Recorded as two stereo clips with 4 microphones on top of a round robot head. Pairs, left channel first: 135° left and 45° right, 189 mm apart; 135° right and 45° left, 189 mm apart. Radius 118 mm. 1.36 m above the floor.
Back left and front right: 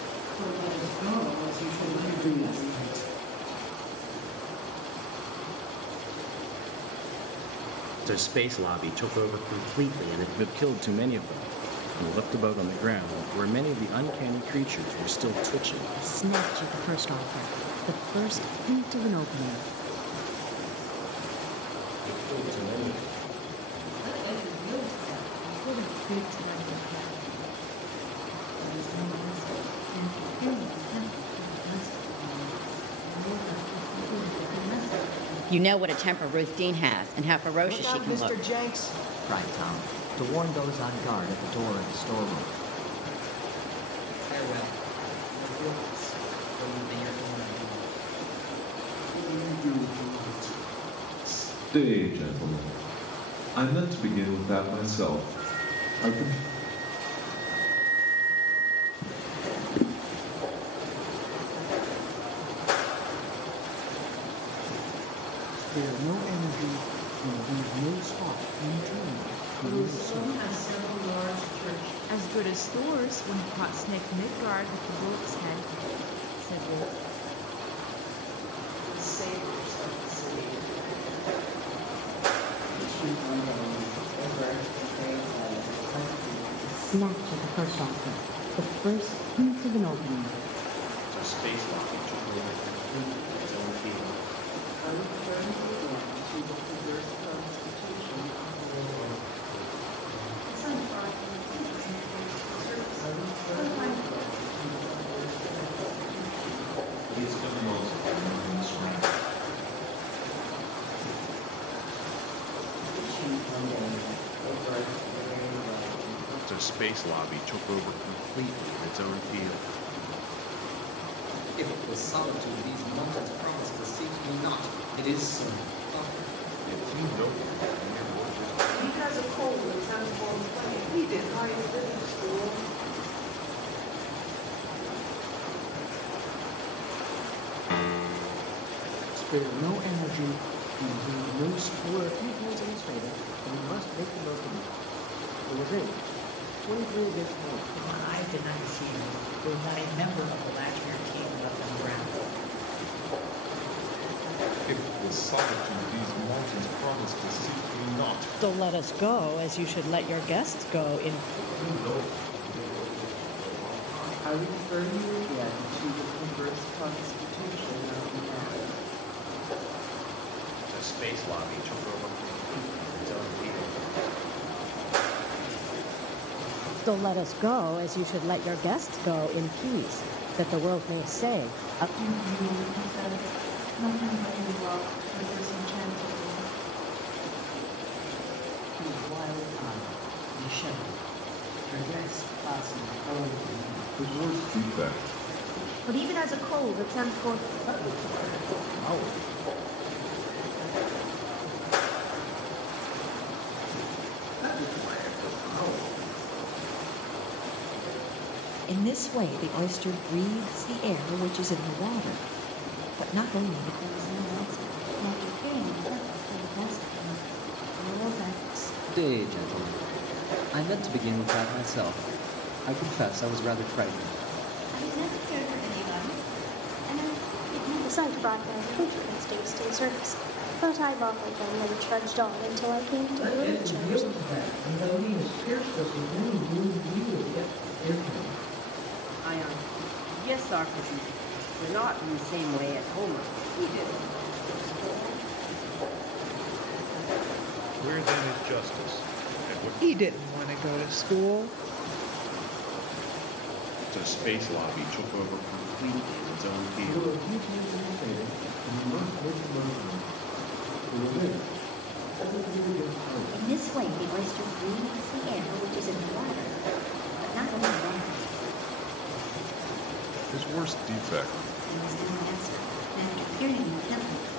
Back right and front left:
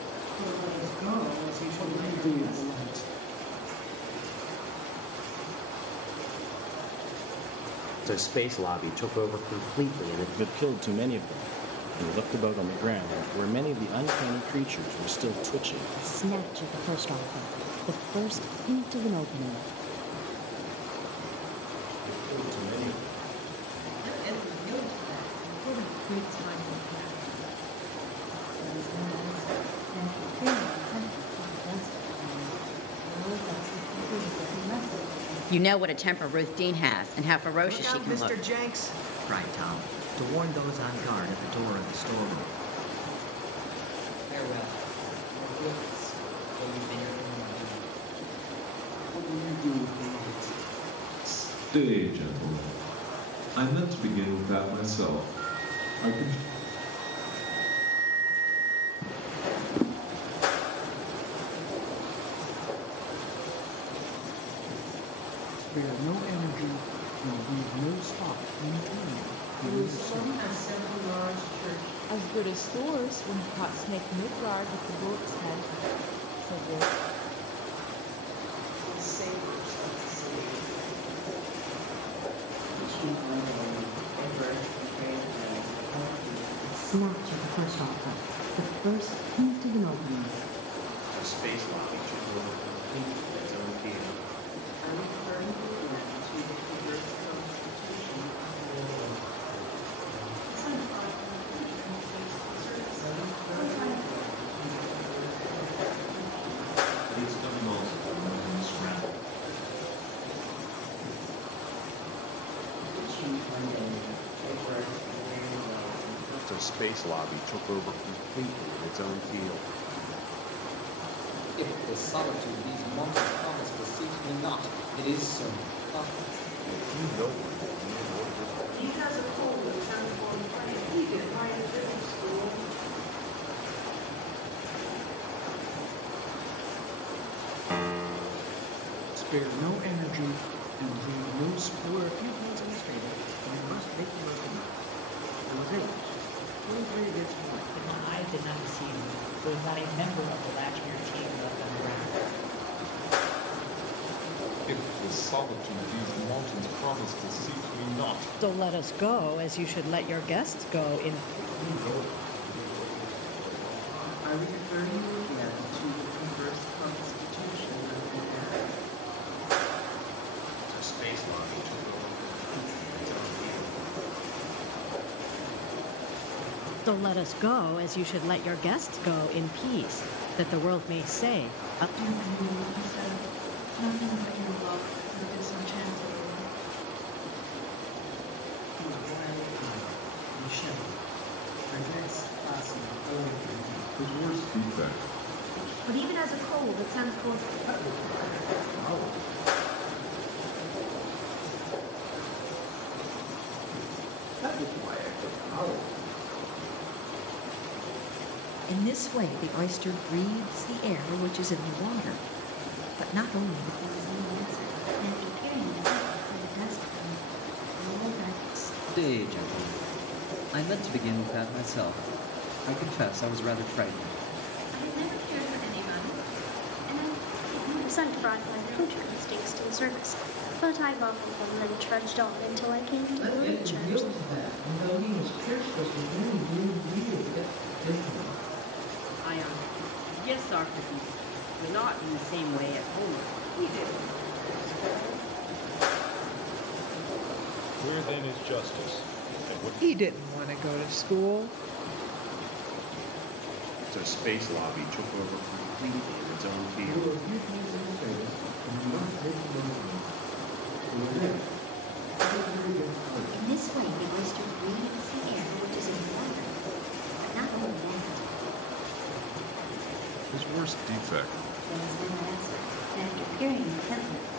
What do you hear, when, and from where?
0.4 s a woman speaking: 20° left, 3 m
1.8 s a man speaking: 155° left, 2.5 m
8.1 s a man speaking: 65° right, 0.9 m
10.4 s a man speaking: 10° right, 0.6 m
16.0 s a woman speaking: 15° right, 0.5 m
22.0 s a man speaking: 25° left, 2.5 m
24.0 s a woman speaking: 25° left, 4.5 m
25.6 s a woman speaking: 170° right, 2.5 m
28.6 s a woman speaking: 120° left, 1.6 m
35.5 s a woman speaking: 95° right, 0.5 m
37.7 s a man speaking: 70° left, 1.2 m
44.3 s a man speaking: 175° left, 3 m
49.1 s a man speaking: 145° left, 3 m
51.2 s a man speaking: 55° left, 3 m
55.4 s a flute: 35° left, 1.3 m
59.0 s a drawer: 140° left, 0.5 m
65.6 s a woman speaking: 100° right, 0.9 m
69.6 s a woman speaking: 85° left, 7 m
72.1 s a woman speaking: 160° left, 0.8 m
78.9 s a woman speaking: 75° left, 8 m
82.7 s a man speaking: 65° left, 9 m
86.7 s a woman speaking: 40° left, 1.4 m
91.1 s a man speaking: 75° left, 3.5 m
94.8 s a woman speaking: 155° right, 3.5 m
98.4 s a man speaking: 85° left, 8 m
100.5 s a woman speaking: 35° left, 7.5 m
103.0 s a woman speaking: 70° left, 6.5 m
107.1 s a man speaking: 165° right, 9 m
112.9 s a man speaking: 70° left, 5.5 m
116.5 s a man speaking: 155° left, 1.0 m
121.6 s a man speaking: 160° left, 3 m
126.7 s a man speaking: 25° right, 1.1 m
128.7 s a woman speaking: 150° right, 8 m
130.9 s a woman speaking: 50° left, 5 m
137.7 s a piano: 125° left, 0.9 m
139.2 s a woman speaking: 20° left, 1.5 m
141.8 s a man speaking: 65° left, 1.7 m
147.8 s a man speaking: 175° left, 3 m
154.7 s a man speaking: straight behind, 2.5 m
158.4 s a woman speaking: 175° right, 0.8 m
161.3 s a man speaking: 135° right, 5.5 m
164.2 s a woman speaking: 150° right, 3 m
170.7 s a man speaking: 140° right, 4 m
176.9 s a woman speaking: 115° right, 0.5 m
182.0 s a woman speaking: 125° right, 3 m
188.8 s a man speaking: 130° right, 3 m
194.0 s a man speaking: 145° right, 2.0 m
195.8 s a woman speaking: 45° left, 1.6 m
197.7 s a man speaking: 160° right, 1.7 m
204.4 s a man speaking: 115° left, 3 m
208.7 s a woman speaking: 165° right, 1.3 m
213.8 s a woman speaking: 65° left, 2.5 m
218.6 s a man speaking: 110° right, 1.2 m
224.7 s a woman speaking: 30° left, 4 m
227.8 s a woman speaking: 115° right, 1.4 m
233.2 s a woman speaking: 35° left, 6.5 m
239.2 s a man speaking: 120° right, 1.3 m
243.6 s a woman speaking: 175° left, 3 m
247.8 s a man speaking: 75° right, 1.1 m
249.8 s a woman speaking: straight ahead, 0.6 m
253.9 s a man speaking: 85° left, 2 m
256.8 s a man speaking: 80° left, 2.5 m
263.3 s a woman speaking: 40° left, 3 m
270.3 s a man speaking: 45° left, 0.5 m
271.7 s a woman speaking: 125° left, 3 m